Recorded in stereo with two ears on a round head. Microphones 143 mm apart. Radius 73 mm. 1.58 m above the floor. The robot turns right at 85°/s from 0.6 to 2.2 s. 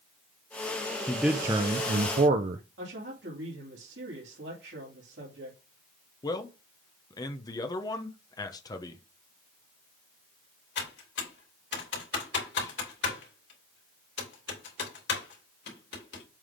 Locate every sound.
1.1 s a man speaking: 170° left, 0.5 m; by 2.6 s 90° right, 0.5 m
2.8 s a woman speaking: 85° right, 3 m
6.2 s a man speaking: 25° left (ahead or behind), 0.8 m
10.8 s typing on a keyboard: 75° left (ahead or behind), 3 m